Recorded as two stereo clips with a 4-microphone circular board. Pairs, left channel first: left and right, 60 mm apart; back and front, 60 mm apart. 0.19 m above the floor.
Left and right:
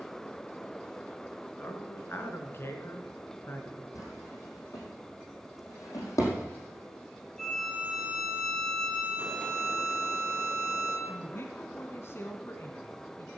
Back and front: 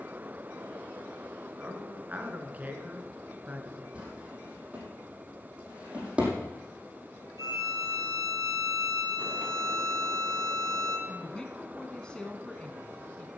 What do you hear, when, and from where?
1.6 s a man speaking: 55° left, 2 m
3.9 s a drawer: 70° left, 5.5 m
7.4 s a violin: 5° left, 3.5 m
11.1 s a woman speaking: 110° left, 1.7 m